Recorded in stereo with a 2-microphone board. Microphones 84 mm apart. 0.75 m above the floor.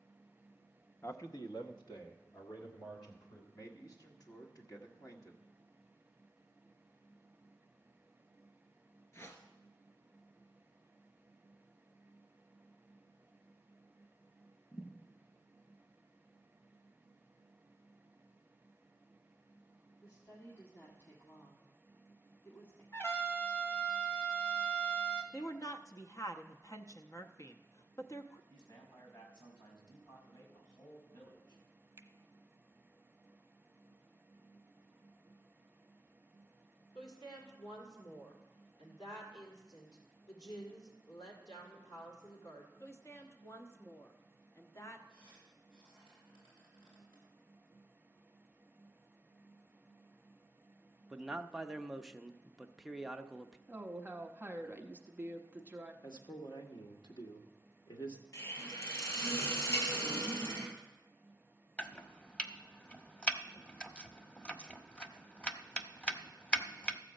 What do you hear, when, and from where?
1.0 s a man speaking: 30° left (ahead or behind), 0.7 m; by 3.4 s 50° left (ahead or behind), 3 m
3.5 s a man speaking: 45° left (ahead or behind), 1.4 m
9.1 s a whoosh: 40° left (ahead or behind), 2.5 m
14.7 s a thud: 50° left (ahead or behind), 5.5 m
20.0 s a woman speaking: 50° left (ahead or behind), 2 m
22.9 s a trumpet: 30° left (ahead or behind), 1.4 m
25.3 s a woman speaking: 40° left (ahead or behind), 0.8 m
28.5 s a man speaking: 60° left (ahead or behind), 4 m
32.0 s a finger snap: 30° right (ahead or behind), 0.9 m
37.0 s a woman speaking: 60° left (ahead or behind), 1.8 m
42.8 s a woman speaking: 35° left (ahead or behind), 1.2 m
45.1 s a squeak: 80° left, 7.5 m
51.1 s a man speaking: 5° right (ahead or behind), 0.6 m
53.7 s a woman speaking: 20° right (ahead or behind), 0.9 m
56.0 s a man speaking: 60° left (ahead or behind), 1.5 m
58.3 s a hiss: 40° left (ahead or behind), 2.5 m
59.7 s a clink: 40° left (ahead or behind), 2.5 m
61.8 s chopping: 15° left (ahead or behind), 0.6 m